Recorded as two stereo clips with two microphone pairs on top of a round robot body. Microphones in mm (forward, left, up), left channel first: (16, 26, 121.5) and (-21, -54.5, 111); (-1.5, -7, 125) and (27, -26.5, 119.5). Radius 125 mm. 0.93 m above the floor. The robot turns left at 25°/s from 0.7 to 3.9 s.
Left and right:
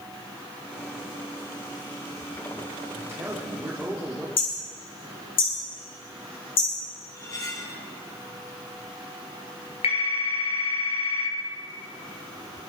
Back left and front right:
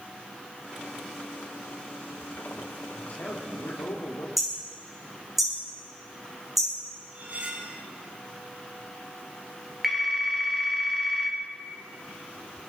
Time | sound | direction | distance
2.9 | a man speaking | 175° right | 3 m
4.4 | hammering | 55° left | 8 m
7.1 | cutlery clinking | 15° left | 3 m
9.8 | a phone ringing | 55° left | 2.5 m